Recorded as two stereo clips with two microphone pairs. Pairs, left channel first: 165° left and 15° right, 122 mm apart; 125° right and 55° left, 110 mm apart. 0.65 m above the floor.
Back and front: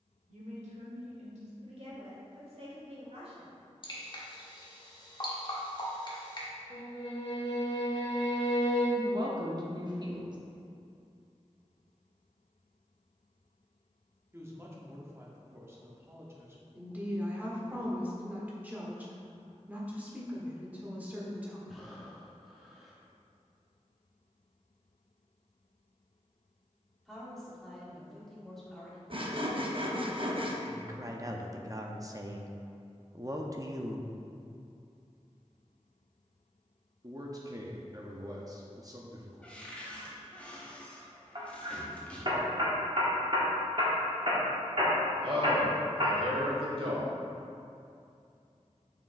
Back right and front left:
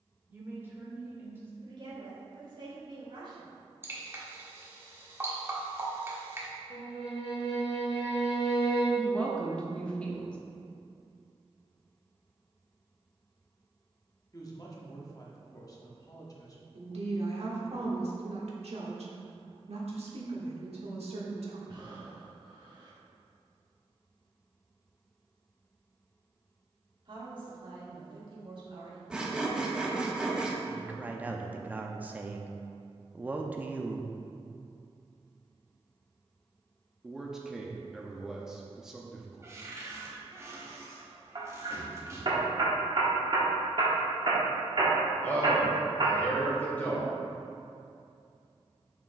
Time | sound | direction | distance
0.3 | a woman speaking | 15° right | 1.6 m
1.6 | a woman speaking | 15° left | 2 m
3.8 | dripping | 120° left | 1.2 m
6.7 | a violin | 145° right | 1.7 m
9.0 | a woman speaking | 45° right | 1.0 m
14.3 | a woman speaking | 75° right | 1.1 m
16.7 | a woman speaking | 60° left | 1.4 m
21.7 | breathing | 75° left | 1.1 m
27.1 | a woman speaking | 80° left | 1.8 m
29.1 | sawing | 20° right | 0.7 m
30.7 | a man speaking | straight ahead | 0.6 m
37.0 | a man speaking | 20° right | 0.6 m
39.4 | a cupboard door | 95° left | 1.0 m
41.4 | hammering | 25° left | 1.2 m
45.2 | a man speaking | 50° right | 1.9 m